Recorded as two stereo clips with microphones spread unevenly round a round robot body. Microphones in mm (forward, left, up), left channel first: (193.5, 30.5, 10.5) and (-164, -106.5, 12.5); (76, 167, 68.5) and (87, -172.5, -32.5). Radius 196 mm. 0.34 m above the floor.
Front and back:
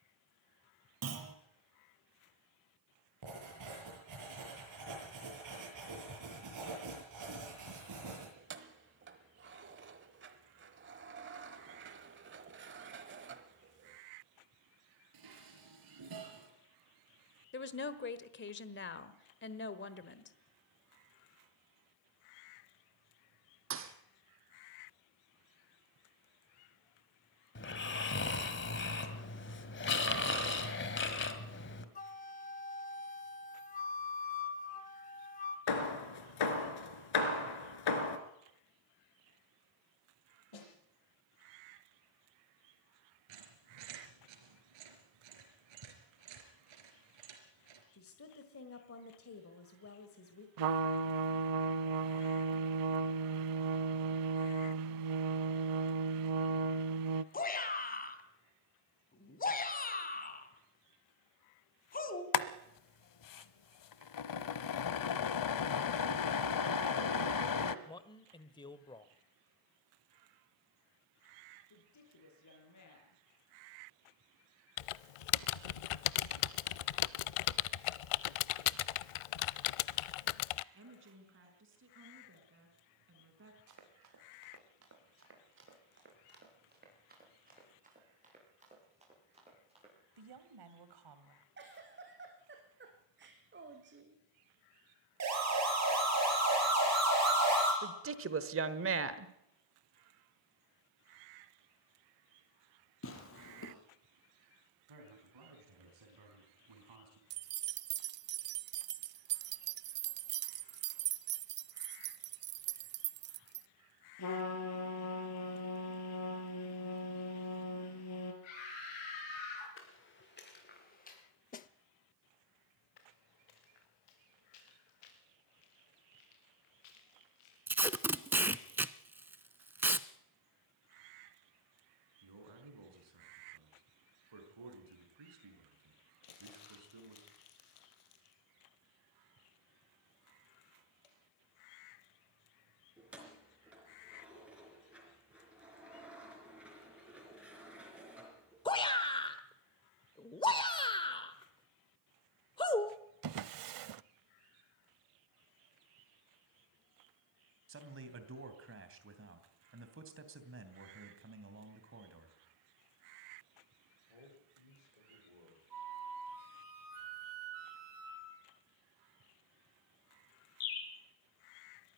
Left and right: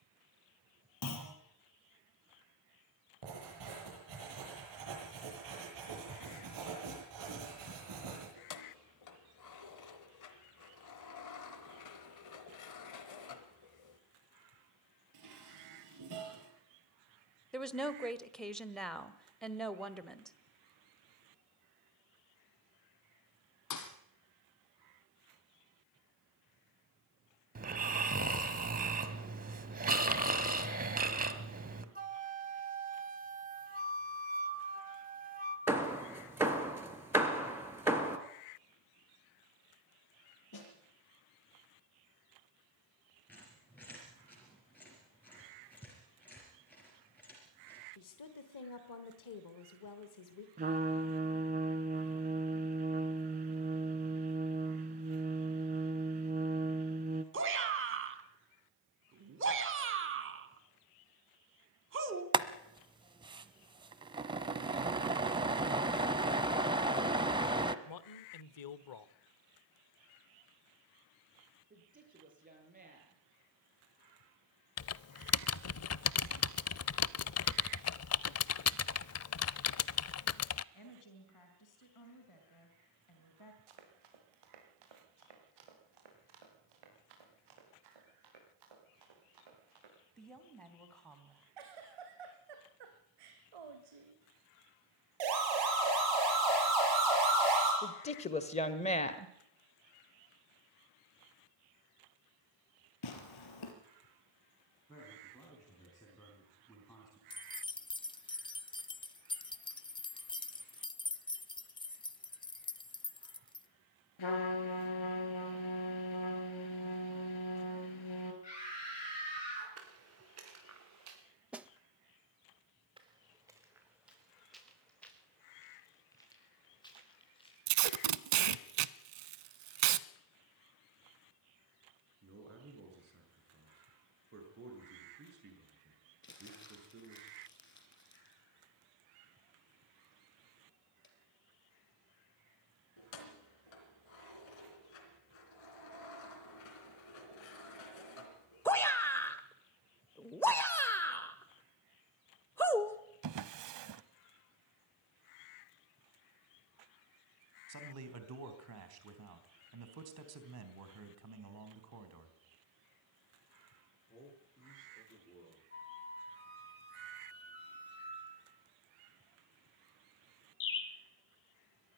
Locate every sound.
1.0 s a clunk: 145° left, 3 m
3.2 s writing: 120° right, 9 m
8.4 s keys jangling: 140° left, 1.3 m
15.1 s dishes clattering: 125° right, 4.5 m
17.5 s a woman speaking: 20° right, 1.3 m
23.7 s a thud: 140° left, 1.7 m
27.6 s snoring: 35° right, 1.8 m
31.9 s a flute: 45° right, 1.7 m
35.7 s hammering: 5° right, 2.5 m
40.5 s a snare drum: 55° left, 6.5 m
43.3 s a squeak: straight behind, 4 m
47.9 s a woman speaking: 65° left, 1.6 m
50.6 s a trumpet: 160° right, 0.7 m
57.3 s a shout: 45° right, 2.5 m
62.3 s boiling: 15° right, 1.0 m
67.8 s a man speaking: 95° left, 1.0 m
71.7 s a woman speaking: 25° right, 7.5 m
74.8 s typing on a keyboard: 35° left, 0.5 m
80.7 s a woman speaking: 140° left, 4.5 m
83.7 s running footsteps: 115° right, 4.5 m; by 89.9 s 85° right, 10.5 m
90.2 s a woman speaking: 170° right, 2 m
91.6 s a giggle: 95° right, 4 m
95.2 s a siren: 110° right, 6 m
97.8 s a woman speaking: 175° left, 1.1 m
103.0 s tearing paper: 80° left, 3 m
104.9 s a man speaking: straight behind, 3.5 m
107.3 s keys jangling: 170° right, 0.6 m
114.2 s a trumpet: 75° left, 3 m
118.4 s a scream: 20° left, 7.5 m
119.8 s footsteps: 40° right, 6 m; by 121.2 s 50° right, 5.5 m
121.5 s a snare drum: 30° right, 0.5 m
123.0 s footsteps: 10° right, 4 m; by 127.6 s 20° left, 7.5 m
127.7 s tape being pulled: 75° right, 0.6 m
132.2 s a man speaking: 145° right, 5 m
136.2 s crumpling: 35° left, 3 m
143.0 s keys jangling: 115° left, 3.5 m
148.7 s a shout: 30° right, 0.9 m
153.2 s a drawer: 120° right, 0.6 m
157.7 s a man speaking: 105° right, 3 m
164.1 s a man speaking: 25° left, 8.5 m
165.7 s a flute: 155° left, 3.5 m
170.6 s a bird: 55° left, 3 m